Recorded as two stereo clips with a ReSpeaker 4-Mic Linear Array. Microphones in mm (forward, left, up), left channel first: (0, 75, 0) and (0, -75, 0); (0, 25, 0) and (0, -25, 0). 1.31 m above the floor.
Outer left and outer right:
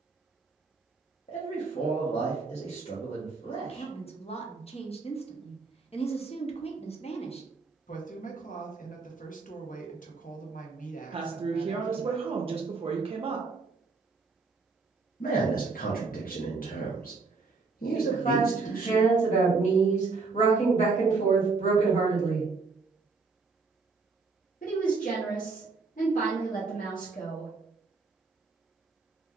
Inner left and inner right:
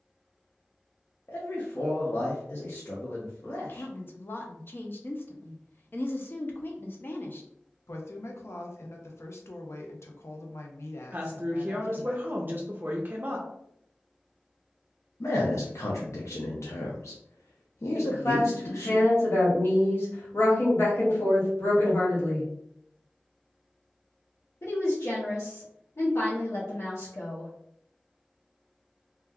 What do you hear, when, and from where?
1.3 s a man speaking: 45° left (ahead or behind), 0.7 m
3.7 s a woman speaking: 45° left (ahead or behind), 0.5 m
7.9 s a woman speaking: 65° left (ahead or behind), 0.6 m
11.1 s a woman speaking: 40° right (ahead or behind), 0.5 m
15.2 s a man speaking: 85° left, 0.5 m
17.9 s a woman speaking: 55° left (ahead or behind), 1.4 m
24.6 s a woman speaking: 70° left (ahead or behind), 0.8 m